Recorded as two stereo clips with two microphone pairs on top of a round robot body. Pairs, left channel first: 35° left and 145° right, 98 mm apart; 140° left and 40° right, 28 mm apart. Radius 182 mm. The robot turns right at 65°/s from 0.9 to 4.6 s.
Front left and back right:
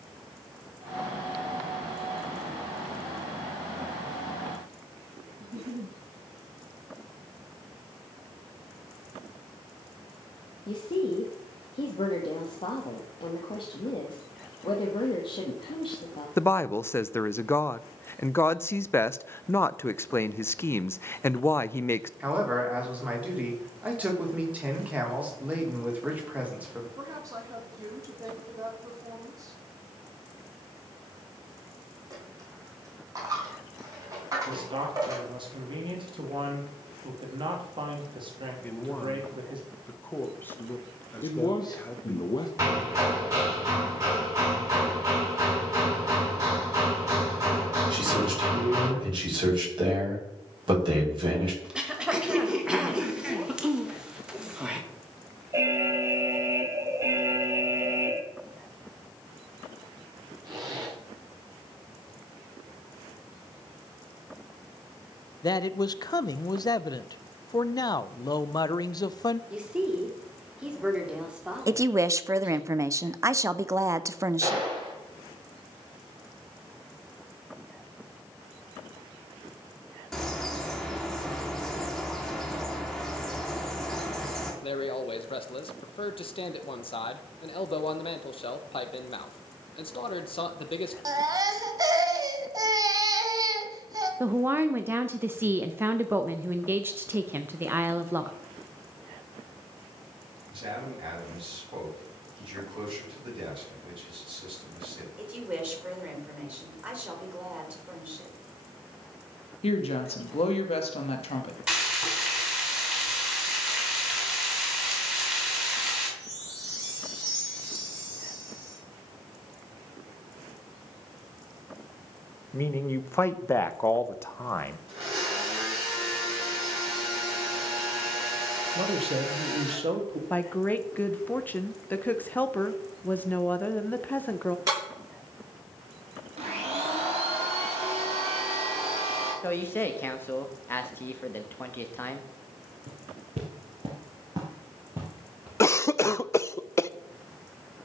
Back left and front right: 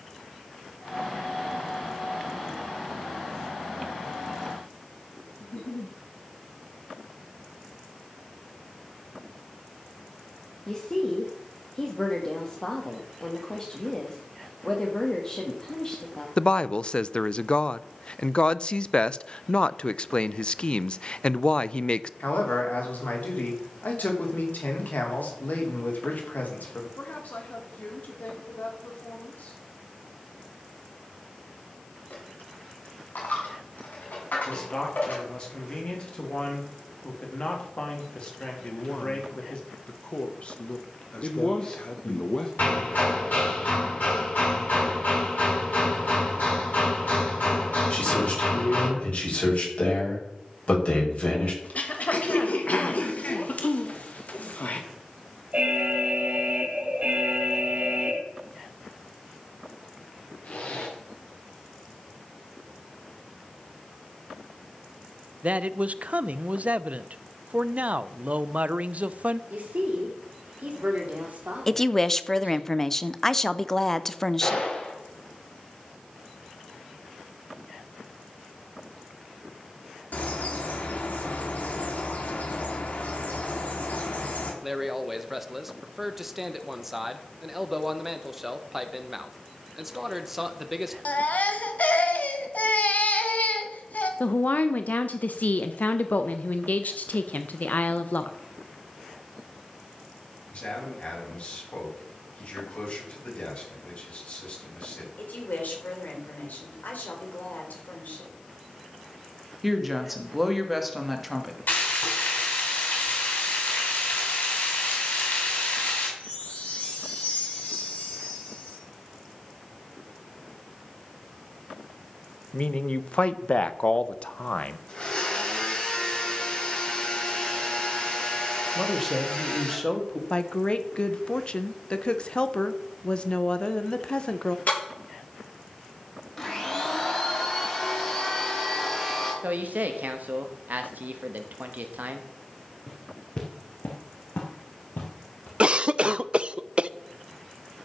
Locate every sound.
5.4 s a giggle: 155° left, 7 m
10.7 s a woman speaking: 70° left, 1.3 m
16.4 s a woman speaking: 100° left, 0.5 m
22.2 s a man speaking: 140° left, 3 m
27.0 s a woman speaking: 160° left, 3 m
32.1 s a dropped coin: 155° left, 2.5 m
34.5 s a man speaking: 175° right, 2.5 m
38.6 s a man speaking: 105° left, 1.5 m
41.2 s a man speaking: 80° left, 1.3 m
42.6 s hammering: 160° left, 6.5 m
47.9 s a man speaking: 175° left, 6 m
51.6 s throat clearing: 135° left, 1.8 m
55.5 s an alarm: 90° right, 1.3 m
60.4 s a zipper: 170° left, 4 m
65.4 s a man speaking: 15° right, 0.6 m
69.5 s a woman speaking: 65° right, 2.5 m
71.7 s a woman speaking: 165° right, 0.8 m
74.4 s a gunshot: straight behind, 7 m
80.1 s a bird: 125° left, 3 m
84.6 s a man speaking: 45° left, 1.3 m
91.0 s a baby crying: 165° left, 1.2 m
94.2 s a woman speaking: 150° left, 0.7 m
100.5 s a man speaking: straight behind, 6.5 m
105.2 s a woman speaking: 140° left, 4 m
109.6 s a woman speaking: 45° left, 1.5 m
111.7 s frying: 135° left, 3.5 m
116.2 s a chime: 150° left, 5 m
122.5 s a man speaking: 100° left, 0.8 m
124.9 s a blender: 170° right, 6.5 m
128.8 s a man speaking: 135° right, 1.8 m
130.3 s a woman speaking: 105° left, 1.0 m
134.7 s breaking glass: 165° left, 7 m
136.4 s a blender: 150° right, 2.5 m
139.4 s a man speaking: 35° right, 1.3 m
142.9 s footsteps: 145° right, 1.9 m; by 145.5 s 135° left, 2.5 m
145.6 s a cough: 20° right, 0.6 m